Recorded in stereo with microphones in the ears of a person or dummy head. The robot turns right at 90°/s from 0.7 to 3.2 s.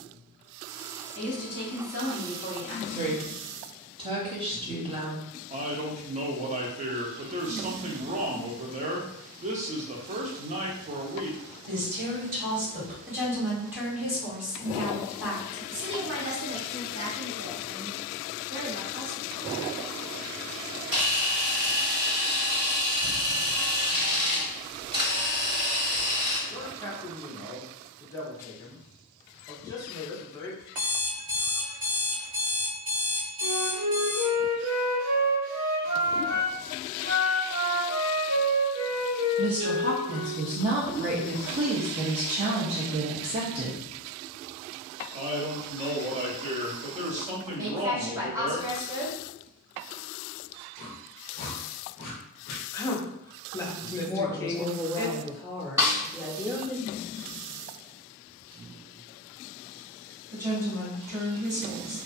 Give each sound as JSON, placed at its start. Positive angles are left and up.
{"t": 1.1, "sound": "a woman speaking", "azimuth_deg": 40, "distance_m": 1.4}
{"t": 2.9, "sound": "a woman speaking", "side_deg": -55, "distance_m": 0.8}
{"t": 5.5, "sound": "a man speaking", "side_deg": -40, "distance_m": 0.6}
{"t": 11.7, "sound": "a woman speaking", "side_deg": -40, "distance_m": 1.6}
{"t": 13.1, "sound": "a woman speaking", "side_deg": -5, "distance_m": 1.1}
{"t": 15.7, "sound": "a woman speaking", "side_deg": -55, "distance_m": 1.1}
{"t": 20.9, "sound": "a camera shutter", "side_deg": -45, "distance_m": 2.0}
{"t": 26.5, "sound": "a man speaking", "side_deg": 15, "distance_m": 0.6}
{"t": 30.8, "sound": "an alarm clock", "side_deg": -35, "distance_m": 1.8}
{"t": 33.4, "sound": "a flute", "side_deg": -40, "distance_m": 1.4}
{"t": 39.4, "sound": "a woman speaking", "side_deg": -30, "distance_m": 0.5}
{"t": 45.1, "sound": "a man speaking", "side_deg": -35, "distance_m": 0.7}
{"t": 47.6, "sound": "a woman speaking", "side_deg": -15, "distance_m": 0.7}
{"t": 50.8, "sound": "a whoosh", "side_deg": 30, "distance_m": 0.5}
{"t": 52.7, "sound": "a woman speaking", "side_deg": 15, "distance_m": 0.5}
{"t": 54.1, "sound": "a woman speaking", "side_deg": 0, "distance_m": 0.5}
{"t": 55.8, "sound": "a snare drum", "side_deg": -10, "distance_m": 0.7}
{"t": 60.3, "sound": "a woman speaking", "side_deg": -45, "distance_m": 1.1}